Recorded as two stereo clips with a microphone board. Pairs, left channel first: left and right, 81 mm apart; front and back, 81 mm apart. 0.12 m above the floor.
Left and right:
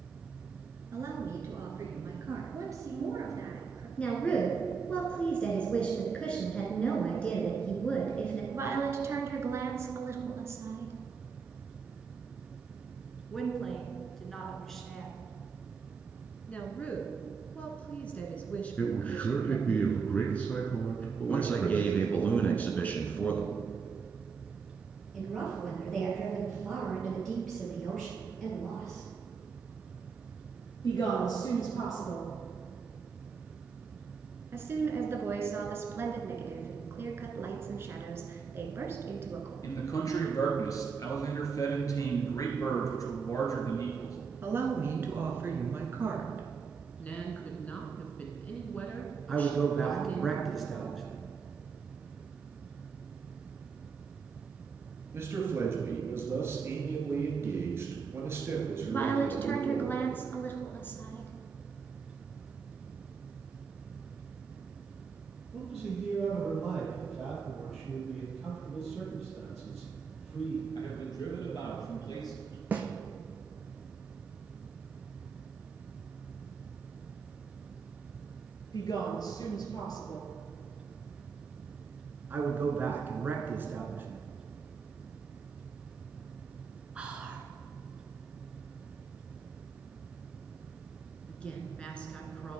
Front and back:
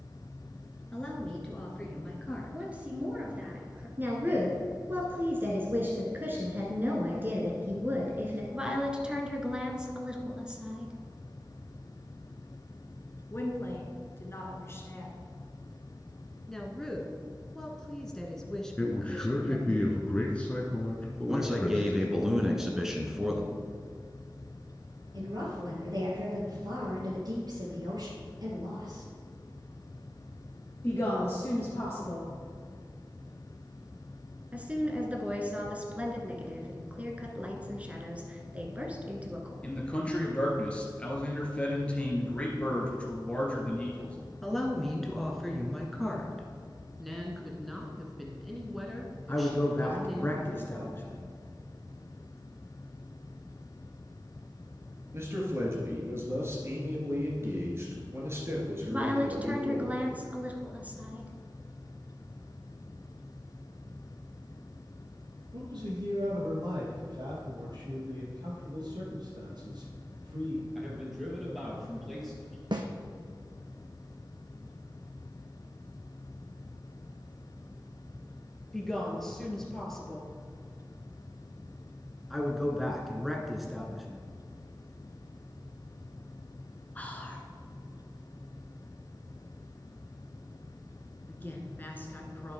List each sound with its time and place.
0.9 s a woman speaking: 75° right, 1.4 m
2.5 s a woman speaking: 110° right, 2.5 m
4.0 s a woman speaking: 150° left, 1.2 m
8.5 s a woman speaking: 110° right, 1.2 m
13.3 s a woman speaking: 5° left, 1.4 m
16.5 s a woman speaking: 75° left, 1.0 m
18.8 s a man speaking: 50° left, 1.1 m
21.3 s a man speaking: 105° left, 1.2 m
25.1 s a woman speaking: 175° left, 3 m
30.8 s a woman speaking: 55° left, 2 m
34.5 s a woman speaking: 120° right, 1.4 m
39.6 s a man speaking: 70° left, 2.0 m
44.4 s a woman speaking: 85° right, 1.6 m
47.0 s a woman speaking: 90° left, 1.1 m
49.3 s a man speaking: straight ahead, 1.7 m
55.1 s a man speaking: 135° right, 2.5 m
58.9 s a woman speaking: 125° left, 1.3 m
65.5 s a man speaking: straight behind, 3 m
70.8 s a man speaking: 95° left, 3 m
72.7 s a snare drum: 160° right, 1.0 m
78.7 s a woman speaking: 85° left, 1.8 m
82.3 s a man speaking: 90° right, 1.3 m
87.0 s whispering: 35° right, 1.4 m
91.3 s a woman speaking: 30° left, 1.4 m